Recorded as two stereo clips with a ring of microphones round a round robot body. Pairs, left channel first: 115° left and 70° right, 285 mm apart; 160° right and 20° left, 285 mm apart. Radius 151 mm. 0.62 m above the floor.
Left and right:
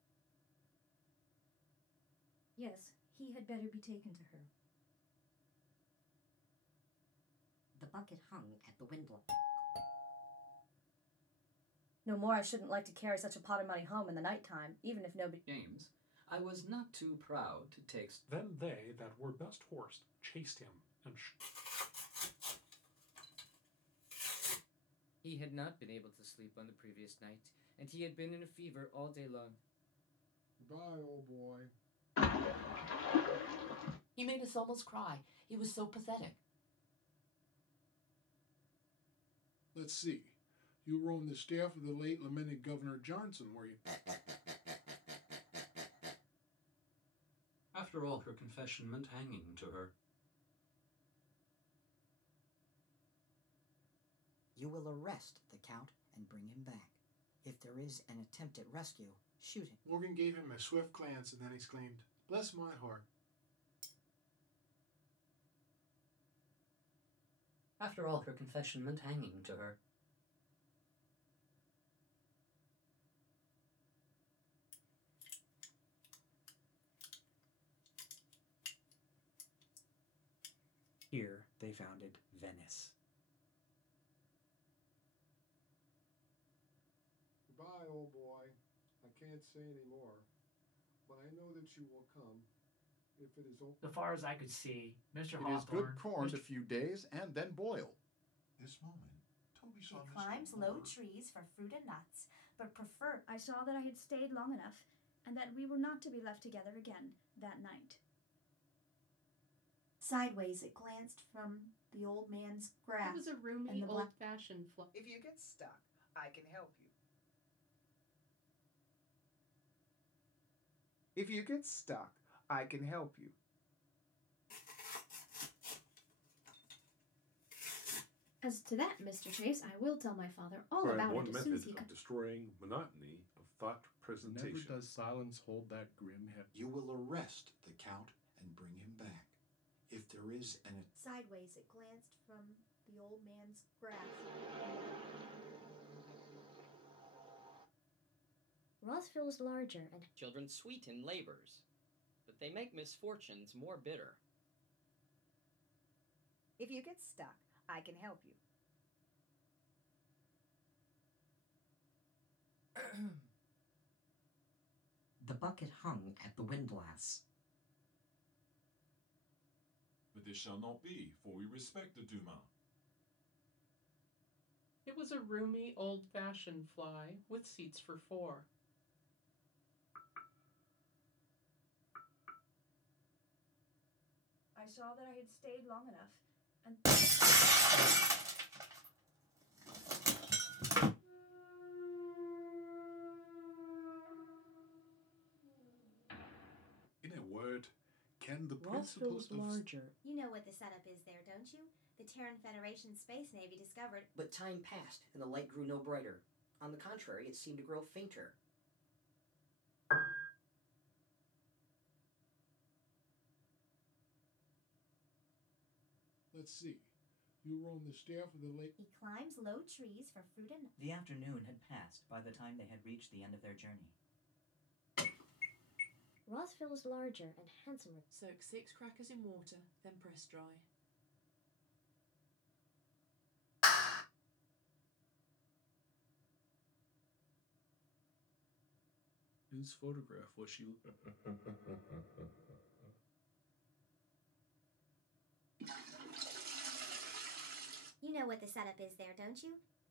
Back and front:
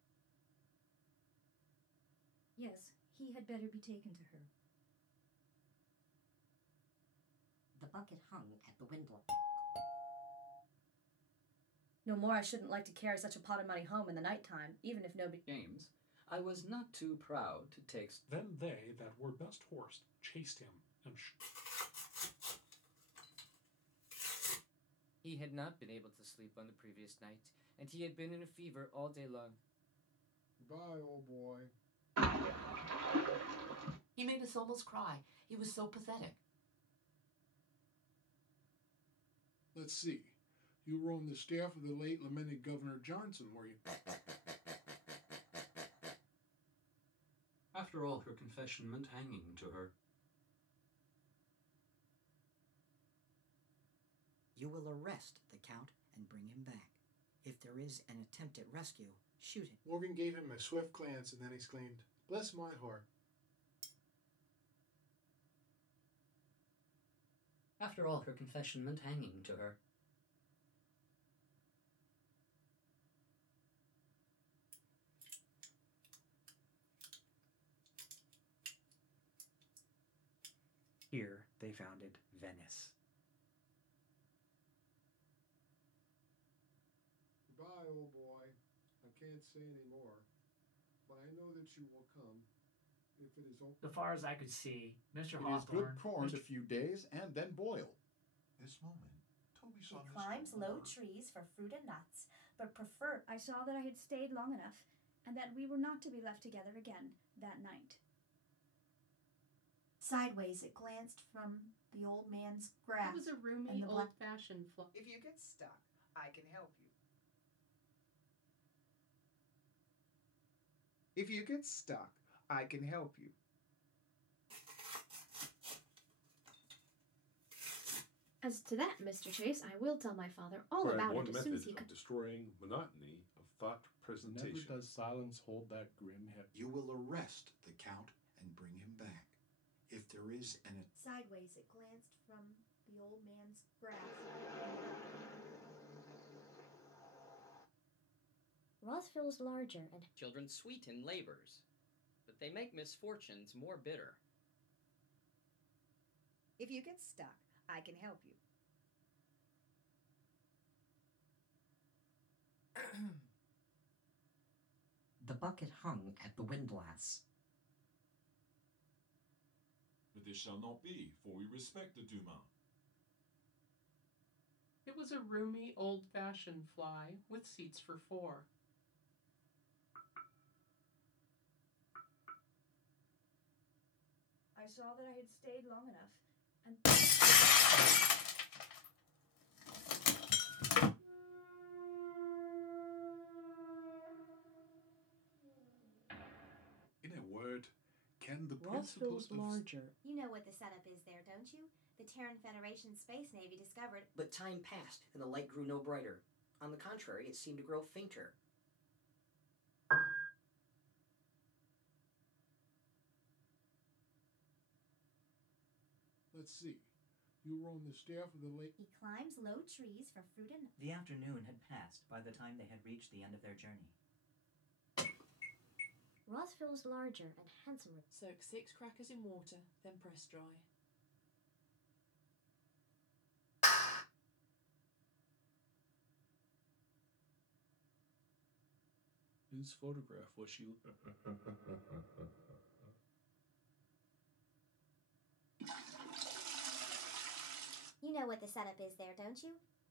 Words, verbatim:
Yes, he had better be taken to her. The bucket hung at the window. No more I shouldn't like to carry such a pot of money home in the night time, even if nobody... James, I was not too proud to take... Then they that were best horsed chased him, and... Sh He had not been able to sleep on the previous night, and he had been in a fever all day long. Bye, old boy. He made us almost cry. He was so pathetic. Let's see. You were on the staff of the late lamented Governor Johnson, were you? After all, her confession meant hanging to her. You will arrest the Count and bring him back. If there is an attempt at rescue, shoot him. Morgan gave him a swift glance and then exclaimed, "Bless my heart." After all, her confession meant hanging to her. Here they founded Venice. Goodbye, old boy. I can't say any more, but I know that you will come if it is open. As far as I could see, Mister Hawthorne... It is good corn Mister a few days and then boil. This moment, Toby saw He climbs low trees for fruit and nuts, but prefer... I saw that I had stayed long enough, and that we were not to be left together again that night. Sideways, it glanced from the old man's grasp. It was a roomy, old-fashioned floor. If you get stuck, I can help you. If you get stuck, I can help you. As to that, Mister Chase, I will tell my father all Try about one it as soon as he comes. Destroying monotony of thought presentation. Never does silence hold that grim head. You will arrest the Count and bring him back. If there is an... Sideways, it glanced from the old man's grasp. Rothville's larger and... Children sweeten labors, but they make misfortunes more bitter. If you get stuck, I can help you. The bucket hung at the windlass. But this shall not be, for we respect the Dumas. It was a roomy, old-fashioned fly with seats for four. I saw that I had stayed long enough, and... In a word, can the principles of... larger. You know what the setup is there, don't you? The Terran Federation Space Navy discovered... But time passed, and the light grew no brighter. On the contrary, it seemed to grow fainter. Let's see. You were on the staff of the lake... He climbs low trees for fruit and... The afternoon had passed by the time they had reached the end of their journey. Rothville was larger and handsomer. Soak six crackers in water, then press dry. Whose photograph was she... You know what the setup is there, don't you?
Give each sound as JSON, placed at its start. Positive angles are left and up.
{"t": 2.6, "sound": "a woman speaking", "azimuth_deg": -165, "distance_m": 0.9}
{"t": 7.7, "sound": "a man speaking", "azimuth_deg": 25, "distance_m": 1.8}
{"t": 9.3, "sound": "a doorbell", "azimuth_deg": -65, "distance_m": 1.2}
{"t": 12.1, "sound": "a woman speaking", "azimuth_deg": 5, "distance_m": 0.7}
{"t": 15.5, "sound": "a man speaking", "azimuth_deg": -75, "distance_m": 0.8}
{"t": 18.3, "sound": "a man speaking", "azimuth_deg": -170, "distance_m": 0.9}
{"t": 21.4, "sound": "tearing paper", "azimuth_deg": 175, "distance_m": 1.5}
{"t": 25.2, "sound": "a man speaking", "azimuth_deg": 115, "distance_m": 0.6}
{"t": 30.6, "sound": "a man speaking", "azimuth_deg": -70, "distance_m": 1.5}
{"t": 32.2, "sound": "a splash", "azimuth_deg": 65, "distance_m": 1.0}
{"t": 34.2, "sound": "a woman speaking", "azimuth_deg": 45, "distance_m": 1.2}
{"t": 39.8, "sound": "a man speaking", "azimuth_deg": 155, "distance_m": 0.8}
{"t": 43.9, "sound": "a squeak", "azimuth_deg": -85, "distance_m": 0.5}
{"t": 47.7, "sound": "a man speaking", "azimuth_deg": 110, "distance_m": 1.8}
{"t": 54.6, "sound": "a man speaking", "azimuth_deg": 40, "distance_m": 0.6}
{"t": 59.9, "sound": "a man speaking", "azimuth_deg": -50, "distance_m": 0.9}
{"t": 63.8, "sound": "cutlery clinking", "azimuth_deg": -5, "distance_m": 0.9}
{"t": 67.8, "sound": "a man speaking", "azimuth_deg": -140, "distance_m": 1.0}
{"t": 74.7, "sound": "crushing", "azimuth_deg": 85, "distance_m": 1.0}
{"t": 81.1, "sound": "a man speaking", "azimuth_deg": 125, "distance_m": 0.5}
{"t": 87.5, "sound": "a man speaking", "azimuth_deg": 45, "distance_m": 1.4}
{"t": 93.8, "sound": "a man speaking", "azimuth_deg": 15, "distance_m": 1.6}
{"t": 95.4, "sound": "a man speaking", "azimuth_deg": -160, "distance_m": 0.7}
{"t": 98.6, "sound": "a man speaking", "azimuth_deg": 110, "distance_m": 1.6}
{"t": 99.9, "sound": "a woman speaking", "azimuth_deg": 105, "distance_m": 1.7}
{"t": 103.3, "sound": "a woman speaking", "azimuth_deg": 80, "distance_m": 0.9}
{"t": 110.0, "sound": "a woman speaking", "azimuth_deg": 15, "distance_m": 1.4}
{"t": 113.0, "sound": "a woman speaking", "azimuth_deg": -10, "distance_m": 0.8}
{"t": 114.9, "sound": "a woman speaking", "azimuth_deg": 165, "distance_m": 1.3}
{"t": 121.2, "sound": "a woman speaking", "azimuth_deg": -170, "distance_m": 0.7}
{"t": 124.5, "sound": "tearing paper", "azimuth_deg": 80, "distance_m": 0.9}
{"t": 128.4, "sound": "a woman speaking", "azimuth_deg": 105, "distance_m": 1.2}
{"t": 130.8, "sound": "a man speaking", "azimuth_deg": -135, "distance_m": 0.8}
{"t": 134.2, "sound": "a man speaking", "azimuth_deg": 140, "distance_m": 0.7}
{"t": 136.5, "sound": "a man speaking", "azimuth_deg": -10, "distance_m": 1.0}
{"t": 140.9, "sound": "a woman speaking", "azimuth_deg": -165, "distance_m": 1.1}
{"t": 143.9, "sound": "a whoosh", "azimuth_deg": -100, "distance_m": 0.7}
{"t": 148.8, "sound": "a woman speaking", "azimuth_deg": 145, "distance_m": 0.6}
{"t": 150.2, "sound": "a man speaking", "azimuth_deg": -120, "distance_m": 0.6}
{"t": 156.6, "sound": "a woman speaking", "azimuth_deg": 10, "distance_m": 0.6}
{"t": 162.8, "sound": "throat clearing", "azimuth_deg": -145, "distance_m": 0.7}
{"t": 165.2, "sound": "a man speaking", "azimuth_deg": 105, "distance_m": 1.9}
{"t": 170.1, "sound": "a man speaking", "azimuth_deg": 25, "distance_m": 1.6}
{"t": 174.9, "sound": "a woman speaking", "azimuth_deg": 170, "distance_m": 1.2}
{"t": 179.9, "sound": "knocking", "azimuth_deg": 130, "distance_m": 1.5}
{"t": 184.6, "sound": "a woman speaking", "azimuth_deg": 165, "distance_m": 1.5}
{"t": 186.8, "sound": "breaking glass", "azimuth_deg": -150, "distance_m": 0.6}
{"t": 191.0, "sound": "a clunk", "azimuth_deg": 110, "distance_m": 1.7}
{"t": 197.0, "sound": "a man speaking", "azimuth_deg": 150, "distance_m": 0.8}
{"t": 198.6, "sound": "a woman speaking", "azimuth_deg": -25, "distance_m": 0.6}
{"t": 200.0, "sound": "a woman speaking", "azimuth_deg": 80, "distance_m": 1.5}
{"t": 204.2, "sound": "a man speaking", "azimuth_deg": -70, "distance_m": 1.1}
{"t": 209.9, "sound": "a piano", "azimuth_deg": 60, "distance_m": 0.8}
{"t": 216.3, "sound": "a man speaking", "azimuth_deg": 130, "distance_m": 0.6}
{"t": 218.8, "sound": "a woman speaking", "azimuth_deg": -10, "distance_m": 1.3}
{"t": 220.8, "sound": "a man speaking", "azimuth_deg": 50, "distance_m": 1.5}
{"t": 225.0, "sound": "an alarm", "azimuth_deg": 135, "distance_m": 2.0}
{"t": 226.3, "sound": "a woman speaking", "azimuth_deg": 50, "distance_m": 0.8}
{"t": 228.1, "sound": "a woman speaking", "azimuth_deg": -95, "distance_m": 0.7}
{"t": 233.6, "sound": "a clap", "azimuth_deg": 140, "distance_m": 1.3}
{"t": 239.5, "sound": "a man speaking", "azimuth_deg": 85, "distance_m": 0.8}
{"t": 240.8, "sound": "laughter", "azimuth_deg": 60, "distance_m": 1.0}
{"t": 245.6, "sound": "a toilet flushing", "azimuth_deg": -10, "distance_m": 0.6}
{"t": 248.0, "sound": "a woman speaking", "azimuth_deg": -90, "distance_m": 0.7}